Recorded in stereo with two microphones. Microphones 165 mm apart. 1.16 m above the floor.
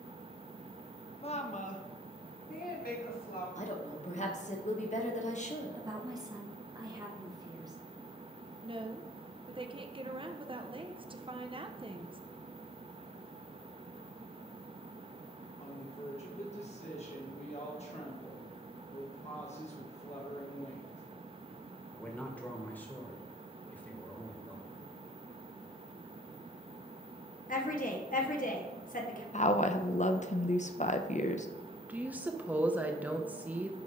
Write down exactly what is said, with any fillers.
Mama, may I make a flop? I don't know. Perhaps it will be better that I should. About my son, I have no fears. No, but they can't get around without links to find out things. On the verge of a decision, we all tremble. With pauses with fluttering wings. I would not draw my sword if they were only gone. Every day, every day, said the cat. How I have loved him these five years. Do you suppose I don't see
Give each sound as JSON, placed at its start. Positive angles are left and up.
{"t": 1.2, "sound": "a woman speaking", "side_deg": 35, "distance_m": 0.6}
{"t": 3.5, "sound": "a woman speaking", "side_deg": 45, "distance_m": 1.0}
{"t": 5.7, "sound": "a woman speaking", "side_deg": -20, "distance_m": 1.2}
{"t": 8.6, "sound": "a woman speaking", "side_deg": -30, "distance_m": 0.6}
{"t": 15.6, "sound": "a woman speaking", "side_deg": 40, "distance_m": 1.1}
{"t": 21.9, "sound": "a man speaking", "side_deg": 10, "distance_m": 1.2}
{"t": 27.5, "sound": "a woman speaking", "side_deg": 55, "distance_m": 0.8}
{"t": 29.3, "sound": "a woman speaking", "side_deg": 45, "distance_m": 0.5}
{"t": 31.9, "sound": "a woman speaking", "side_deg": -10, "distance_m": 0.7}